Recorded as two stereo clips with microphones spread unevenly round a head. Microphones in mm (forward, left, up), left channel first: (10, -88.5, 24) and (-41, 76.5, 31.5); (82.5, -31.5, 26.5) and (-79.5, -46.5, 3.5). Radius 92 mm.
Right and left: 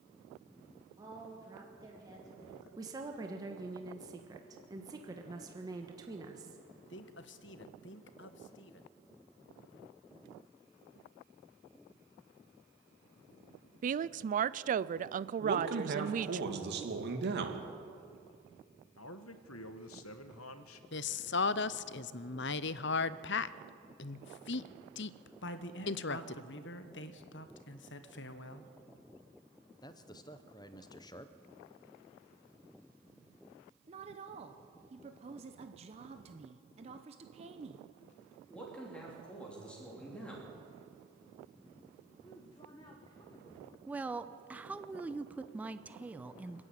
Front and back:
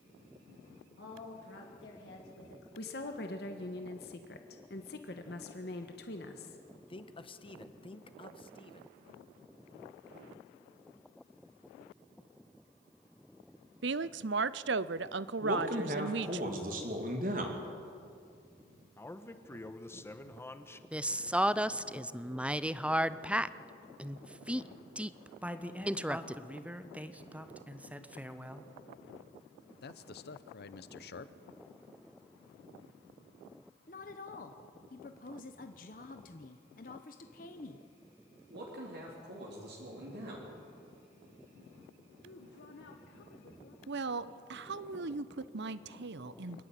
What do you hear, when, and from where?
1.0 s a woman speaking: 35° left, 2.5 m
2.8 s a woman speaking: 35° left, 1.3 m
6.9 s a man speaking: 45° right, 1.1 m
13.8 s a woman speaking: 155° left, 0.5 m
15.4 s a man speaking: 135° left, 2.5 m
19.0 s a man speaking: 65° right, 1.2 m
20.9 s a woman speaking: 90° right, 0.6 m
25.4 s a man speaking: 95° right, 1.4 m
29.8 s a man speaking: 5° right, 0.8 m
33.9 s a woman speaking: 50° left, 1.0 m
38.5 s a man speaking: 155° right, 3.5 m
42.2 s a woman speaking: 5° right, 1.6 m
43.9 s a woman speaking: 175° right, 0.7 m